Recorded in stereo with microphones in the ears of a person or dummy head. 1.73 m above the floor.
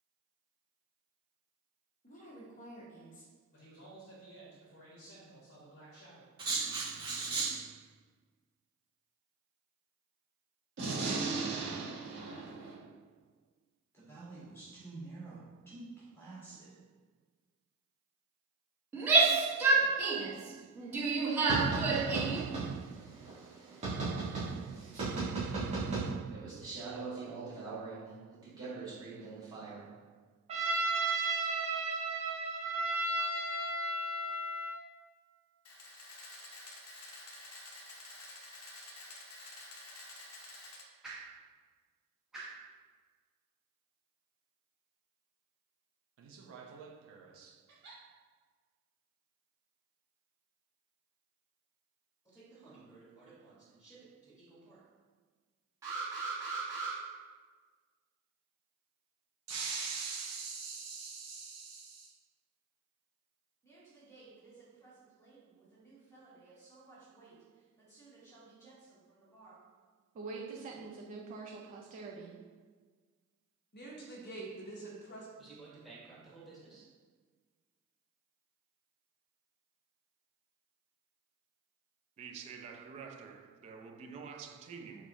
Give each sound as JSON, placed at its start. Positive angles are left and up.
{"t": 2.0, "sound": "a woman speaking", "side_deg": 40, "distance_m": 0.8}
{"t": 3.5, "sound": "a man speaking", "side_deg": 60, "distance_m": 0.9}
{"t": 6.4, "sound": "writing", "side_deg": -25, "distance_m": 0.6}
{"t": 10.8, "sound": "a gunshot", "side_deg": -55, "distance_m": 1.6}
{"t": 13.9, "sound": "a man speaking", "side_deg": 15, "distance_m": 2.0}
{"t": 18.9, "sound": "a shout", "side_deg": -10, "distance_m": 1.2}
{"t": 21.5, "sound": "tapping", "side_deg": -30, "distance_m": 1.4}
{"t": 26.3, "sound": "a man speaking", "side_deg": -15, "distance_m": 1.6}
{"t": 30.5, "sound": "a trumpet", "side_deg": -30, "distance_m": 0.8}
{"t": 35.6, "sound": "a camera shutter", "side_deg": 90, "distance_m": 0.6}
{"t": 41.0, "sound": "a whoosh", "side_deg": 0, "distance_m": 1.0}
{"t": 46.2, "sound": "a man speaking", "side_deg": -80, "distance_m": 0.7}
{"t": 47.7, "sound": "a giggle", "side_deg": -60, "distance_m": 1.1}
{"t": 52.2, "sound": "a man speaking", "side_deg": 10, "distance_m": 1.3}
{"t": 55.8, "sound": "an alarm", "side_deg": -10, "distance_m": 1.5}
{"t": 59.5, "sound": "a hiss", "side_deg": -70, "distance_m": 1.2}
{"t": 63.6, "sound": "a woman speaking", "side_deg": 15, "distance_m": 1.4}
{"t": 70.2, "sound": "a woman speaking", "side_deg": -40, "distance_m": 0.7}
{"t": 73.7, "sound": "a woman speaking", "side_deg": 55, "distance_m": 0.7}
{"t": 75.4, "sound": "a man speaking", "side_deg": 0, "distance_m": 1.6}
{"t": 82.2, "sound": "a man speaking", "side_deg": -35, "distance_m": 0.7}